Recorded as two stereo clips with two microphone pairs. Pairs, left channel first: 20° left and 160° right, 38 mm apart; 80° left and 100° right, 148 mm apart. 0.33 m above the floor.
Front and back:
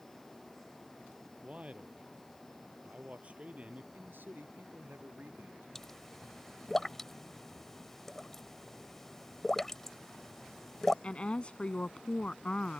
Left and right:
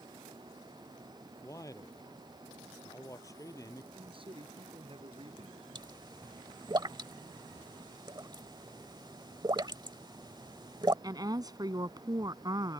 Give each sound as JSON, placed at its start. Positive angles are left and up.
{"t": 1.4, "sound": "a man speaking", "azimuth_deg": 150}
{"t": 3.9, "sound": "a man speaking", "azimuth_deg": -150}
{"t": 5.8, "sound": "a pop", "azimuth_deg": -60}
{"t": 11.0, "sound": "a woman speaking", "azimuth_deg": -40}